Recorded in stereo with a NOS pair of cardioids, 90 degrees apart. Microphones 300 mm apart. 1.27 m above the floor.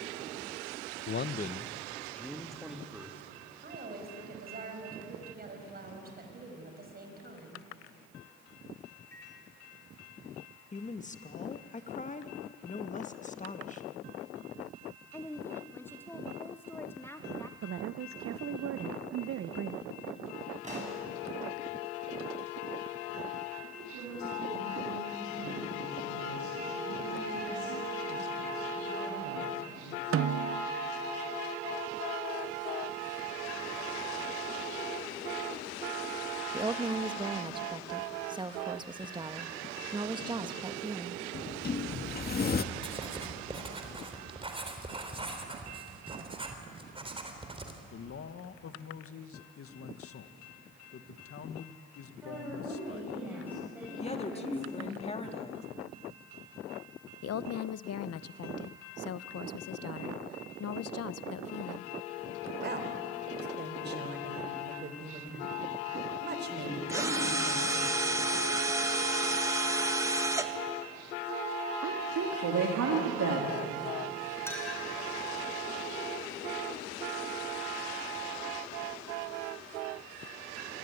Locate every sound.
1.1 s a man speaking: 45° left, 1.1 m; by 3.3 s 5° right, 3.5 m
3.6 s a woman speaking: 30° right, 7 m
9.1 s a microwave: 10° left, 5.5 m
10.7 s a woman speaking: 25° left, 1.8 m
15.1 s a woman speaking: 5° left, 3 m
17.6 s a woman speaking: 50° right, 0.7 m
20.6 s a pop: 25° right, 9 m
23.6 s a woman speaking: 70° right, 10 m
30.1 s a snare drum: 50° right, 0.7 m
36.5 s a woman speaking: 15° right, 1.5 m
41.3 s a sliding door: 35° left, 1.2 m
42.7 s writing: 20° right, 4 m
47.9 s a man speaking: 50° left, 1.8 m
52.2 s a woman speaking: 5° right, 8.5 m
54.0 s a woman speaking: 20° left, 2.5 m
57.2 s a woman speaking: 55° left, 0.8 m
62.6 s a woman speaking: 35° right, 4.5 m
66.9 s a drill: 10° right, 1.7 m
71.8 s a woman speaking: 70° right, 3 m
74.5 s a clink: 10° left, 7.5 m